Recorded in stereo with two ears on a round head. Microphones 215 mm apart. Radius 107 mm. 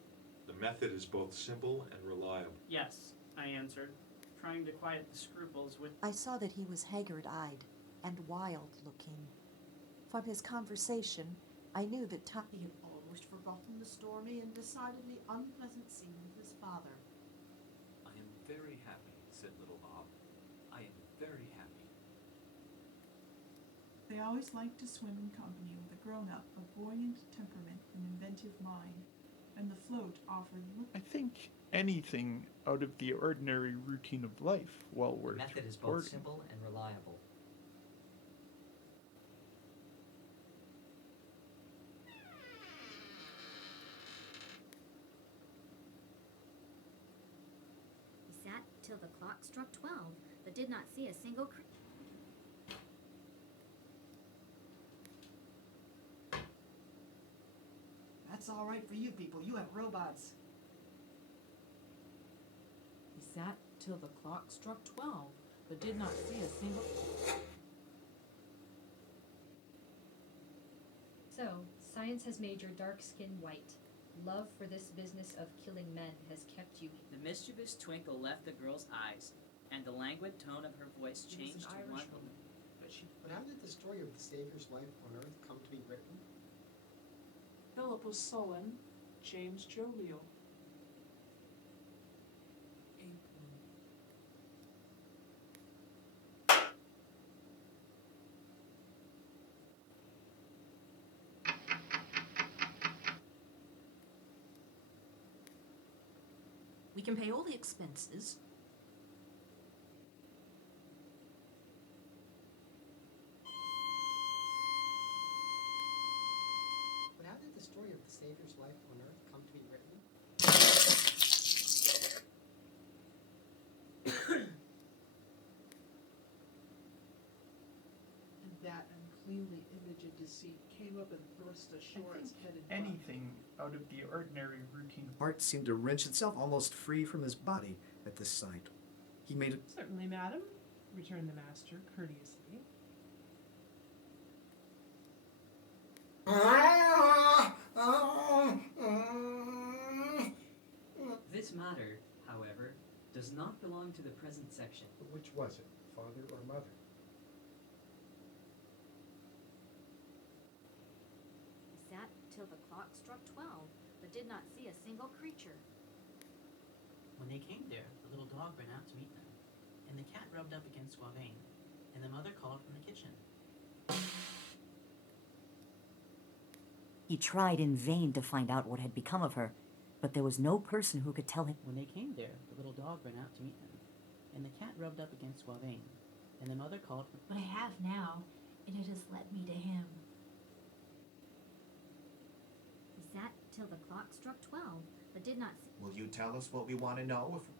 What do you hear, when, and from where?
0.5 s a man speaking: 55° right (ahead or behind), 2 m
2.7 s a man speaking: 60° left (ahead or behind), 3 m
6.0 s a woman speaking: 15° right (ahead or behind), 0.6 m
12.5 s a woman speaking: 65° right (ahead or behind), 1.7 m
18.1 s a man speaking: 80° left, 2.5 m
24.1 s a woman speaking: 55° right (ahead or behind), 2.5 m
30.9 s a man speaking: 25° left (ahead or behind), 0.5 m
35.3 s a man speaking: 80° left, 2.5 m
42.1 s a squeak: 60° left (ahead or behind), 3.5 m
48.3 s a woman speaking: 45° right (ahead or behind), 0.9 m
51.7 s a drawer: 60° left (ahead or behind), 2 m
58.2 s a man speaking: 60° right (ahead or behind), 1.7 m
63.2 s a woman speaking: 20° left (ahead or behind), 1.3 m
65.8 s keys jangling: 60° left (ahead or behind), 5 m
71.3 s a woman speaking: 35° left (ahead or behind), 1.7 m
77.1 s a man speaking: 50° left (ahead or behind), 1.5 m
81.3 s a woman speaking: 80° left, 4 m
83.2 s a man speaking: 75° left (ahead or behind), 3 m
87.8 s a woman speaking: 85° left, 3 m
93.0 s a woman speaking: 65° left (ahead or behind), 5 m
96.5 s a clap: 85° left, 4.5 m
101.5 s ticking: 35° right (ahead or behind), 0.8 m
107.0 s a woman speaking: 55° right (ahead or behind), 1.1 m
113.5 s a violin: 30° left (ahead or behind), 0.7 m
117.2 s a man speaking: 80° left, 3.5 m
120.4 s a crack: 20° left (ahead or behind), 0.7 m
124.0 s a cough: 70° left (ahead or behind), 3 m
128.4 s a woman speaking: 70° left (ahead or behind), 2.5 m
131.9 s a man speaking: 5° right (ahead or behind), 1.9 m
135.2 s a man speaking: 50° left (ahead or behind), 0.9 m
139.7 s a woman speaking: 10° right (ahead or behind), 1.7 m
146.3 s crying: 55° left (ahead or behind), 2.5 m
151.3 s a man speaking: 60° left (ahead or behind), 3 m
155.0 s a man speaking: 40° left (ahead or behind), 3 m
161.7 s a woman speaking: 5° left (ahead or behind), 1.7 m
167.2 s a man speaking: 80° left, 4.5 m
173.9 s a snare drum: 65° right (ahead or behind), 1.4 m
177.1 s a man speaking: 10° left (ahead or behind), 0.6 m
181.6 s a man speaking: 20° right (ahead or behind), 0.6 m
187.3 s a woman speaking: 65° right (ahead or behind), 2 m
193.0 s a woman speaking: 55° right (ahead or behind), 0.8 m
195.8 s a man speaking: 40° right (ahead or behind), 2 m